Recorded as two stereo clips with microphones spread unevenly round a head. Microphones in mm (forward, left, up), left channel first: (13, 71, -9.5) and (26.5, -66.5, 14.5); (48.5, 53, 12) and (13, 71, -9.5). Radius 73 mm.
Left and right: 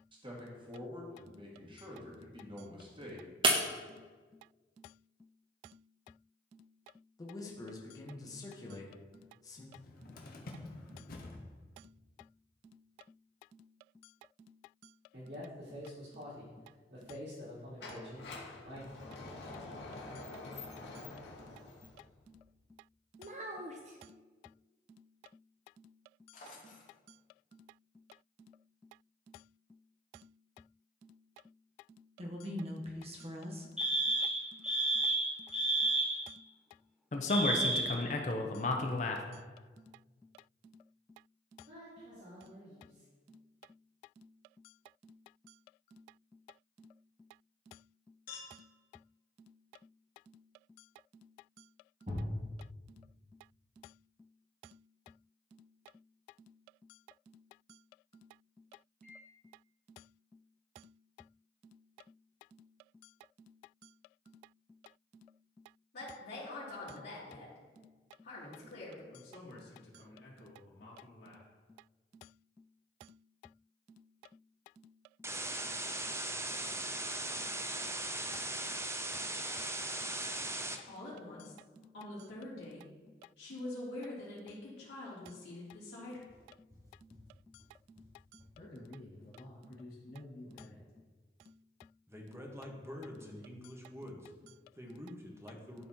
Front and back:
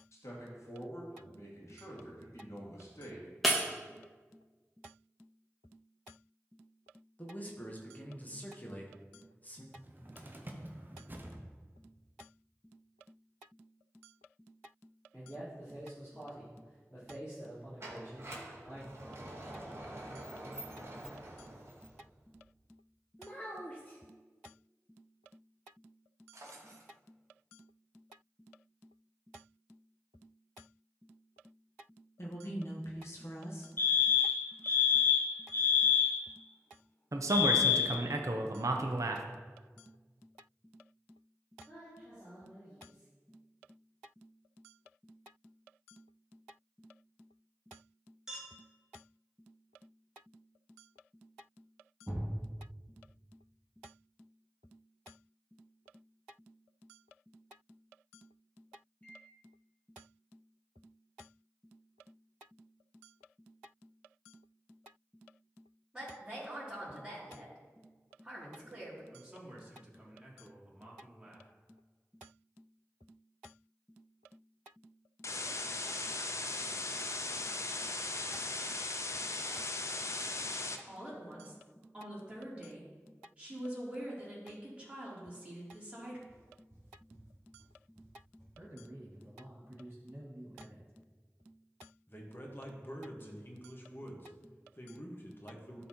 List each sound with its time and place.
0.1 s a man speaking: 25° right, 1.9 m
3.4 s breaking glass: 75° right, 0.8 m
7.2 s a man speaking: 30° left, 1.1 m
9.8 s a cupboard door: 90° left, 1.0 m
15.1 s a man speaking: 100° right, 3.5 m
17.8 s a sliding door: 120° left, 1.6 m
23.2 s a child speaking: 65° right, 0.6 m
26.3 s a drawer: 135° left, 1.4 m
32.2 s a woman speaking: 35° right, 1.0 m
33.8 s a fire alarm: 20° left, 1.1 m
37.1 s a man speaking: 145° left, 0.7 m
41.7 s a woman speaking: 85° right, 3.5 m
48.3 s a clink: 65° left, 1.8 m
52.1 s a thud: 105° right, 2.5 m
59.0 s a microwave: 10° left, 2 m
65.9 s a woman speaking: 80° left, 2.5 m
69.1 s a man speaking: 90° left, 3 m
75.2 s a hiss: 10° right, 0.5 m
80.9 s a woman speaking: 95° left, 3 m
86.3 s footsteps: 150° right, 2.0 m; by 88.5 s 90° right, 2.5 m
88.6 s a man speaking: 130° left, 2.5 m
92.1 s a man speaking: 15° right, 1.2 m